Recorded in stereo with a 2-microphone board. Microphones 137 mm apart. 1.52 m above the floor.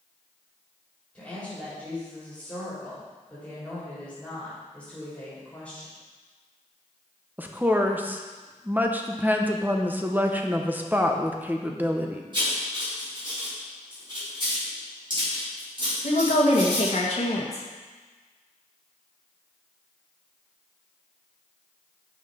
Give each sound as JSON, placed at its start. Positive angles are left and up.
{"t": 1.1, "sound": "a woman speaking", "side_deg": 10, "distance_m": 3.5}
{"t": 7.4, "sound": "a woman speaking", "side_deg": -15, "distance_m": 0.8}
{"t": 12.3, "sound": "writing", "side_deg": -35, "distance_m": 3.5}
{"t": 16.0, "sound": "a woman speaking", "side_deg": 50, "distance_m": 1.6}